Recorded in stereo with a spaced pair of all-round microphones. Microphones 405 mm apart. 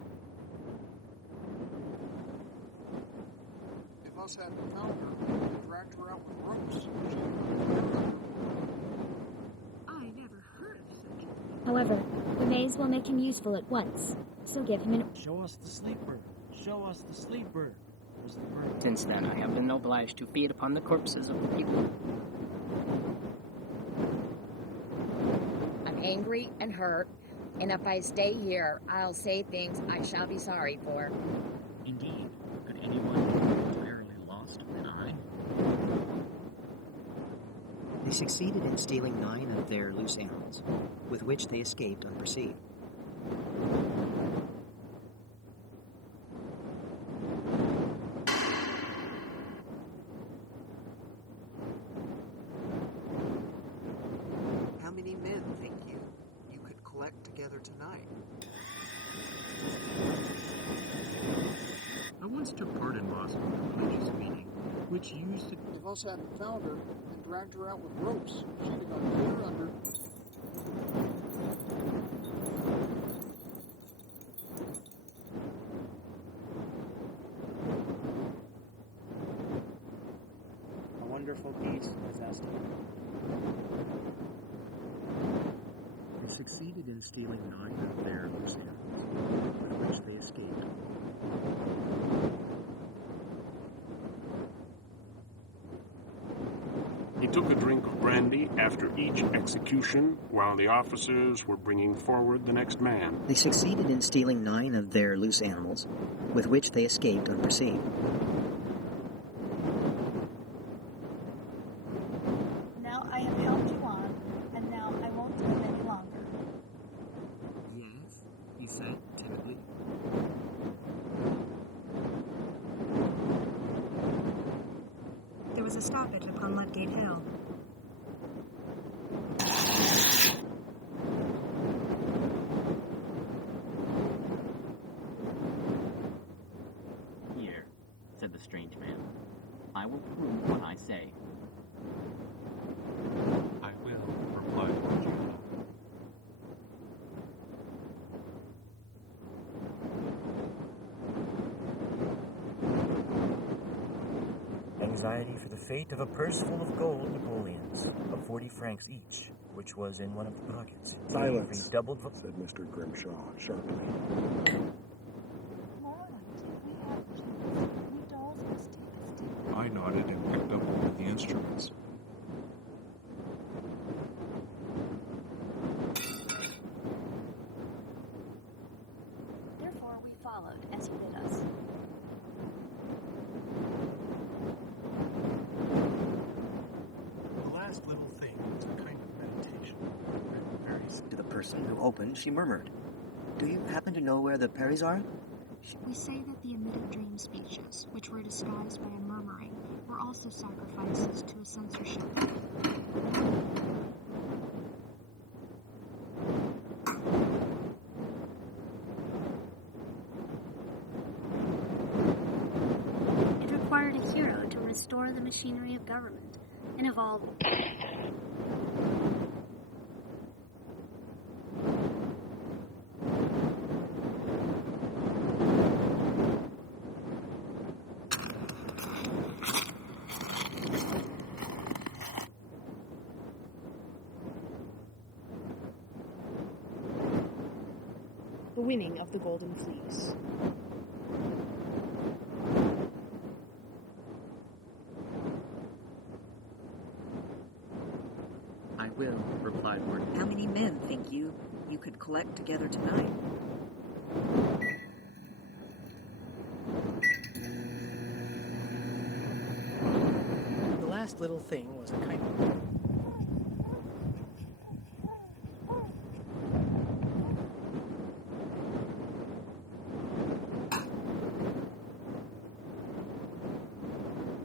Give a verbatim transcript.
If us had found her, we dragged her out with ropes. I never heard of such a thing. However, the maze will make him useful at once, so give him an... Show us the sleeper. Show us the sleeper. Was the bird. Since then, I have been obliged to feed upon the corpses of the people. I'm angry and hurt, and if I stay here, I'll say things I shall be sorry for. Indeed. Could anyone be entirely lost than I? They succeeded in stealing nine of their loose animals, with which they escaped unperceived. How many men, think you, you could collect together tonight? I once took part in Moscow at a religious meeting, which used to... If us hadn't found her and dragged her out with ropes, she'd have gone clear under. A wonderful peace possessed him. They succeeded in stealing nine of their loose animals, with which they escaped. He took a drink of brandy after each execution while the officers were bringing forward the next man. They succeeded in stealing nine of their loose animals, with which they escaped unperceived. Now I have helped you on, and now I won't do it any longer. Yes, he said timidly. There was a stoppage upon Ludgate Hill. Here, said the strange man. I will prove what I say. I will, replied Lord Julian. Anxiety for the fate of a purse full of gold Napoleons, of forty francs each, which was in one of the pockets. Silence, redoubled vo- said Mister Grimshaw sharply. Morland, we have two. We dolls must take us to. I nodded and picked up one of the instruments. Therefore we followed as he bid us. Little thing was a kind of meditation. Very... To the person who opened, she murmured, "Do you happen to know where the Perrys are?" Should we say that the omitted dream speeches, which were disguised by a murmuring, were also sacrifices to a censorship? It required a hero to restore the machinery of government and evolve. The winning of the Golden Fleece. I will, replied Morton. How many men, think you, you could collect together tonight? The last little thing was a kind of...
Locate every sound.
4.0 s a woman speaking: 70° right (ahead or behind)
9.9 s a woman speaking: 35° right (ahead or behind)
11.7 s a woman speaking: 15° left (ahead or behind)
15.2 s a man speaking: 60° right (ahead or behind)
18.8 s a man speaking: 45° right (ahead or behind)
25.9 s a woman speaking: 20° left (ahead or behind)
31.9 s a man speaking: 75° left (ahead or behind)
38.0 s a man speaking: 40° left (ahead or behind)
48.3 s a gunshot: 55° left (ahead or behind)
54.8 s a woman speaking: 45° right (ahead or behind)
58.4 s a hair dryer: 25° left (ahead or behind)
62.2 s a man speaking: 35° right (ahead or behind)
65.7 s a woman speaking: 10° right (ahead or behind)
69.8 s keys jangling: 50° right (ahead or behind)
81.0 s a man speaking: 20° right (ahead or behind)
86.2 s a man speaking: 35° right (ahead or behind)
97.2 s a man speaking: 60° left (ahead or behind)
103.3 s a man speaking: 35° left (ahead or behind)
112.8 s a woman speaking: 65° right (ahead or behind)
117.7 s a man speaking: 35° left (ahead or behind)
125.5 s a woman speaking: 40° right (ahead or behind)
129.4 s a zipper: 80° right
137.3 s a man speaking: 55° left (ahead or behind)
143.6 s a man speaking: 80° right
154.8 s a man speaking: 5° left (ahead or behind)
161.1 s a man speaking: 5° right (ahead or behind)
164.5 s tapping: 10° left (ahead or behind)
165.8 s a woman speaking: 65° left (ahead or behind)
169.5 s a man speaking: 50° right (ahead or behind)
175.9 s dishes clattering: 60° right (ahead or behind)
179.6 s a woman speaking: 75° left (ahead or behind)
187.4 s a man speaking: 80° left
191.1 s a man speaking: 80° left
195.8 s a woman speaking: 40° left (ahead or behind)
201.7 s a rattle: 50° right (ahead or behind)
206.9 s a pop: 40° left (ahead or behind)
213.4 s a woman speaking: 45° left (ahead or behind)
217.4 s a gunshot: 20° left (ahead or behind)
228.1 s footsteps: 35° left (ahead or behind); by 232.3 s 55° left (ahead or behind)
238.6 s a woman speaking: 20° left (ahead or behind)
248.8 s a man speaking: 35° right (ahead or behind)
250.1 s a woman speaking: 35° left (ahead or behind)
254.6 s a microwave: 25° right (ahead or behind)
260.8 s a man speaking: centre (ahead or behind)
262.4 s a bird: 80° left
270.7 s a pop: 80° left